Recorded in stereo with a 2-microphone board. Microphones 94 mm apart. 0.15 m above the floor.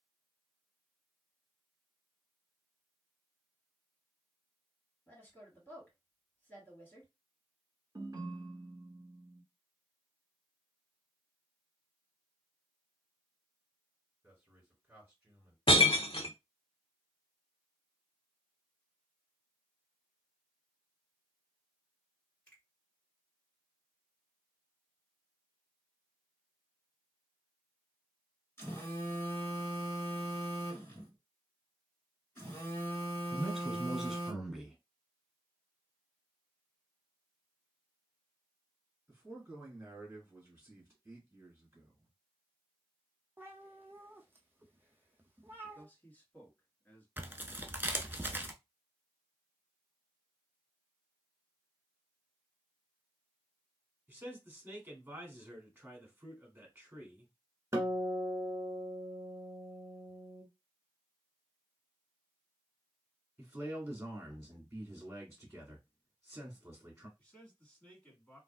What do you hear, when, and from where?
5.1 s a woman speaking: 20° left (ahead or behind), 3 m
8.0 s a ringtone: 45° right (ahead or behind), 0.7 m
14.2 s a man speaking: 15° right (ahead or behind), 2.5 m
15.7 s breaking glass: 65° left (ahead or behind), 0.6 m
22.5 s a finger snap: 15° left (ahead or behind), 2.5 m
28.6 s a phone buzzing: 25° left (ahead or behind), 2.5 m
33.3 s a man speaking: 5° right (ahead or behind), 1.1 m
39.1 s a man speaking: 20° right (ahead or behind), 1.8 m
43.4 s a cat meowing: 25° right (ahead or behind), 0.7 m
45.8 s a man speaking: 20° left (ahead or behind), 1.9 m
47.2 s tearing paper: 25° right (ahead or behind), 0.5 m
54.1 s a man speaking: 20° right (ahead or behind), 1.1 m
57.7 s a guitar: 30° right (ahead or behind), 1.0 m
63.4 s a man speaking: 20° right (ahead or behind), 1.9 m
67.2 s a man speaking: 15° left (ahead or behind), 1.7 m